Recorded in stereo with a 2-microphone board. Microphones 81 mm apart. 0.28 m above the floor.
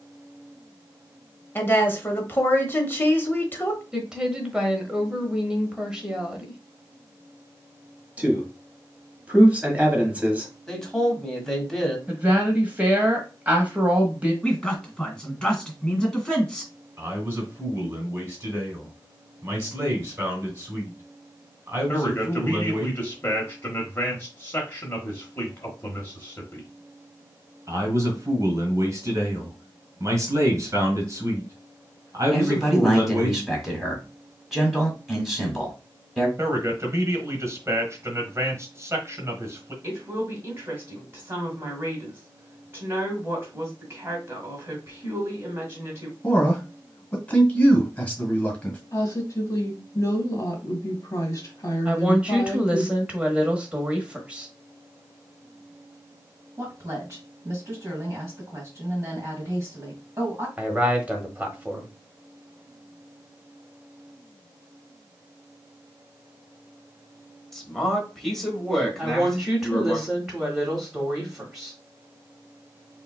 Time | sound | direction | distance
1.6 | a woman speaking | 25° left (ahead or behind) | 0.9 m
3.9 | a woman speaking | 10° right (ahead or behind) | 1.1 m
8.2 | a man speaking | 15° right (ahead or behind) | 1.6 m
10.7 | a man speaking | 5° left (ahead or behind) | 1.4 m
12.1 | a woman speaking | 20° right (ahead or behind) | 1.1 m
14.4 | a man speaking | 10° left (ahead or behind) | 1.9 m
17.0 | a man speaking | 30° right (ahead or behind) | 2.5 m
21.9 | a man speaking | 25° left (ahead or behind) | 1.0 m
27.7 | a man speaking | 40° right (ahead or behind) | 1.6 m
32.3 | a man speaking | centre (ahead or behind) | 1.6 m
36.4 | a man speaking | 35° right (ahead or behind) | 1.4 m
39.8 | a woman speaking | 25° right (ahead or behind) | 2.0 m
46.2 | a man speaking | 15° left (ahead or behind) | 1.8 m
48.9 | a woman speaking | 40° left (ahead or behind) | 1.8 m
51.9 | a woman speaking | 15° right (ahead or behind) | 1.1 m
56.6 | a woman speaking | 35° right (ahead or behind) | 2 m
60.6 | a man speaking | 15° right (ahead or behind) | 1.2 m
67.5 | a man speaking | centre (ahead or behind) | 1.3 m
69.0 | a woman speaking | 10° right (ahead or behind) | 1.2 m